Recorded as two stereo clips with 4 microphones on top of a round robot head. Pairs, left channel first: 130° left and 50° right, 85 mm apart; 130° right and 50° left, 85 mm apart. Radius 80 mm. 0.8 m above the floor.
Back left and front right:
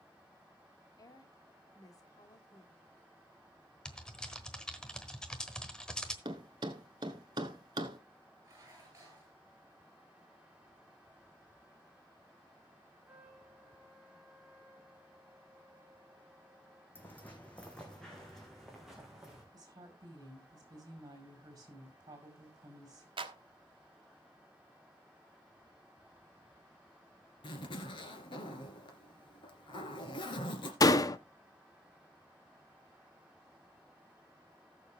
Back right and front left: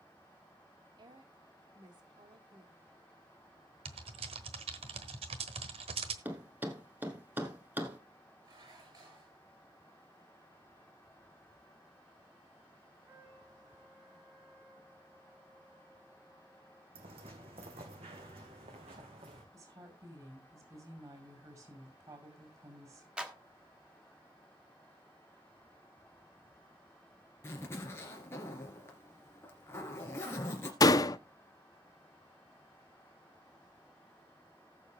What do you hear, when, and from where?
1.0 s a woman speaking: 85° left, 1.7 m
3.9 s typing on a keyboard: 50° left, 1.2 m
6.2 s a thud: 15° right, 0.9 m
8.4 s dishes clattering: 10° left, 9 m
13.1 s a trumpet: 30° left, 5 m
16.9 s footsteps: 65° left, 2.5 m; by 19.4 s 35° left, 3 m
19.5 s a woman speaking: straight ahead, 5.5 m
23.2 s a clap: 30° right, 1.7 m
27.4 s a zipper: 165° left, 2 m
30.8 s a door slam: straight behind, 0.8 m